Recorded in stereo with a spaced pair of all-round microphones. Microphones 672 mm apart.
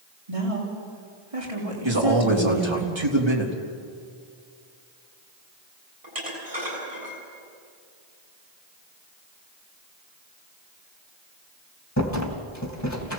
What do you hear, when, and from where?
0.3 s a woman speaking: 55° right (ahead or behind), 4 m
1.8 s a man speaking: 40° right (ahead or behind), 3.5 m
6.0 s dishes clattering: 80° right, 7 m
12.0 s a rattle: 25° left (ahead or behind), 2.5 m